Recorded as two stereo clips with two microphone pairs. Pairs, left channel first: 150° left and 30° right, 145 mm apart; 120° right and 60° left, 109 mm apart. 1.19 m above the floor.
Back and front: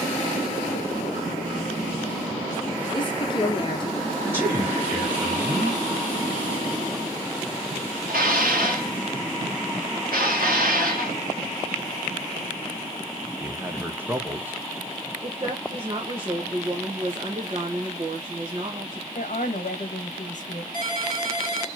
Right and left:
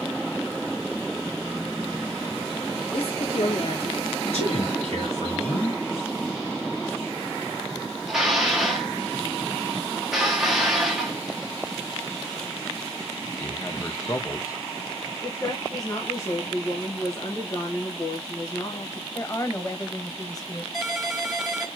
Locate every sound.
2.9 s a woman speaking: 155° right, 0.9 m
4.2 s a man speaking: 105° right, 2.5 m
8.1 s dishes clattering: 30° right, 1.4 m
13.4 s a man speaking: 95° right, 0.7 m
15.2 s a woman speaking: 70° right, 0.9 m
19.1 s a woman speaking: straight behind, 1.1 m
20.7 s a ringtone: 30° right, 1.7 m